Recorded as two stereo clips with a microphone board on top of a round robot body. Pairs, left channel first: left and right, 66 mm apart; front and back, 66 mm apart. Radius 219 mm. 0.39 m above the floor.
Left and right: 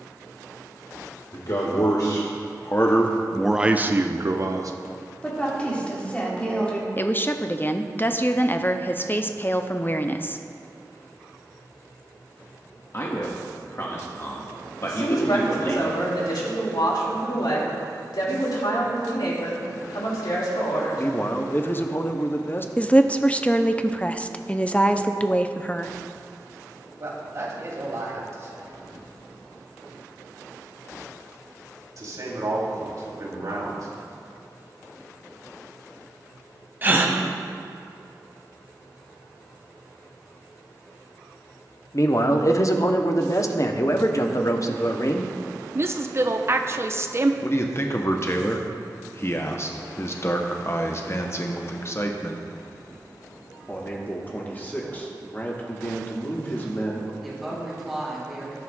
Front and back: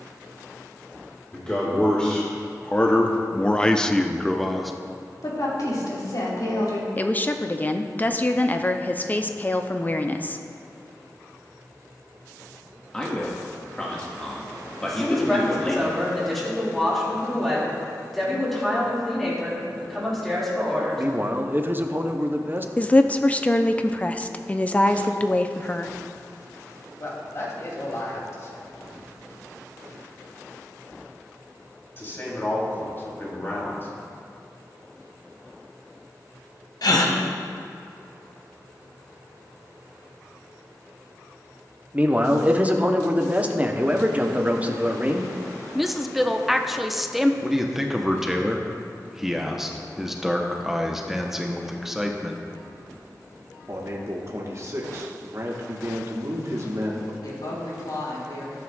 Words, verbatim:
It got worse, harder, more icy and crevassed. But Baptista said the elder... It was Shepard again, dustier than ever, his face pale from weariness. I will, promised Tom. But he was breakfast was over and the dishes were washed and put away. Debbie would tie on her clean apron and come upstairs for orders. Meanwhile, if his opponent were the best... His lips were sternly compressed, and his eyes looked away from her. Well, that is all I have to say. It's the same at all points, with rounds. Meanwhile, if his opponent were the best man who ever jumped the ropes into a ring... Missus Biddle actually stamped... What do you think of her, Taylor? He asked, his dark eyes dancing with excitement. On April twenty-sixth, Grant began to move his men... In unreply, we are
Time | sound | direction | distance
1.3 | a man speaking | 70° left | 2 m
5.2 | a woman speaking | 20° left | 3.5 m
7.0 | a woman speaking | 45° left | 0.9 m
12.9 | a man speaking | 70° left | 1.7 m
14.8 | a woman speaking | 85° left | 4 m
21.0 | a man speaking | 135° left | 1.0 m
22.8 | a woman speaking | 40° left | 0.9 m
27.0 | a man speaking | 45° right | 3 m
32.0 | a man speaking | 55° right | 3.5 m
36.8 | a gasp | 30° right | 1.1 m
41.9 | a man speaking | 115° left | 1.2 m
45.8 | a woman speaking | 95° right | 1.1 m
47.4 | a man speaking | 95° left | 1.2 m
53.7 | a man speaking | 145° left | 1.6 m
57.2 | a woman speaking | straight ahead | 4 m